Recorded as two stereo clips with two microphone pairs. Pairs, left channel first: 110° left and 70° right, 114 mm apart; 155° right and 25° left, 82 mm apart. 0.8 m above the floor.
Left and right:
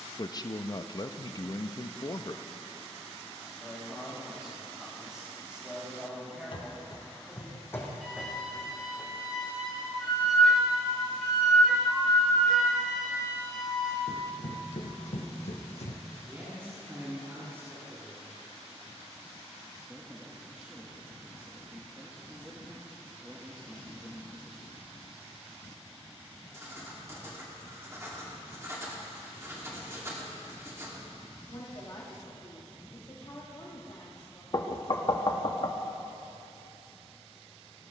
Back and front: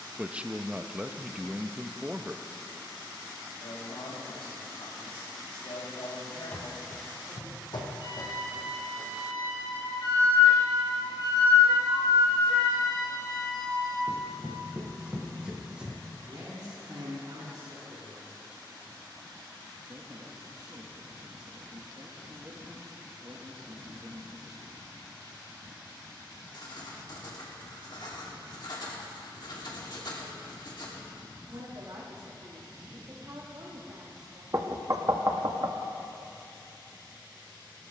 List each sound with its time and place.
0.2 s a man speaking: 90° left, 0.5 m
3.6 s a man speaking: 155° right, 4.5 m
6.5 s running footsteps: 140° left, 1.3 m; by 9.0 s 170° right, 4.5 m
8.0 s a flute: 160° right, 4.5 m
14.1 s running footsteps: 105° left, 3.5 m
16.3 s a man speaking: straight ahead, 5 m
19.9 s a man speaking: 5° left, 1.2 m
26.5 s writing: 135° right, 2 m
31.5 s a woman speaking: 60° left, 1.3 m
34.5 s knocking: 65° left, 0.9 m